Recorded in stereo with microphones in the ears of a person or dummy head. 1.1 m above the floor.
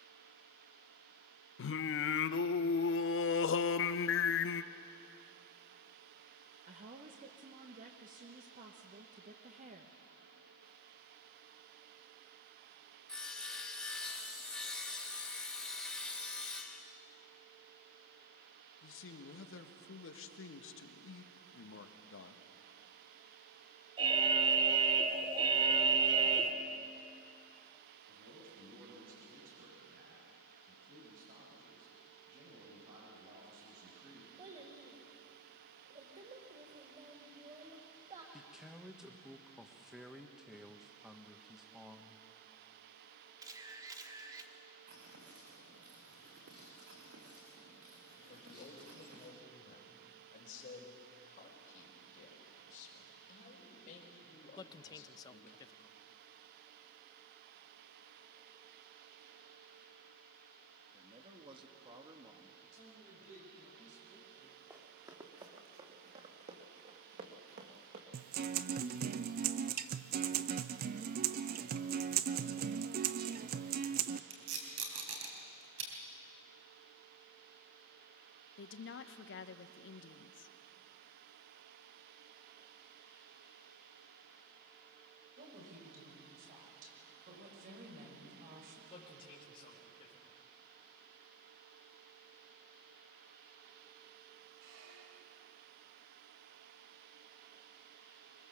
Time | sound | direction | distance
1.6 | singing | 60° left (ahead or behind) | 0.7 m
6.7 | a woman speaking | 45° right (ahead or behind) | 1.1 m
13.1 | sawing | 5° right (ahead or behind) | 1.6 m
18.8 | a man speaking | 60° left (ahead or behind) | 1.4 m
24.0 | an alarm | 25° right (ahead or behind) | 1.9 m
28.1 | a man speaking | 50° right (ahead or behind) | 6 m
34.4 | a child speaking | 40° right (ahead or behind) | 2.5 m
38.3 | a man speaking | 5° right (ahead or behind) | 1.3 m
43.4 | a camera shutter | 15° right (ahead or behind) | 1.3 m
44.9 | footsteps | 65° right (ahead or behind) | 6.5 m
48.3 | a man speaking | 50° left (ahead or behind) | 5 m
54.6 | a man speaking | 30° left (ahead or behind) | 0.6 m
60.9 | a man speaking | 25° right (ahead or behind) | 1.9 m
62.7 | a man speaking | 35° right (ahead or behind) | 8.5 m
64.7 | running footsteps | 20° right (ahead or behind) | 2.5 m
68.1 | a guitar | 55° right (ahead or behind) | 0.5 m
74.3 | tape being pulled | 85° right | 4.5 m
78.6 | a woman speaking | 55° left (ahead or behind) | 1.0 m
85.4 | a woman speaking | 45° right (ahead or behind) | 6 m
88.9 | a man speaking | 35° left (ahead or behind) | 4 m
94.6 | a squeak | 85° right | 1.4 m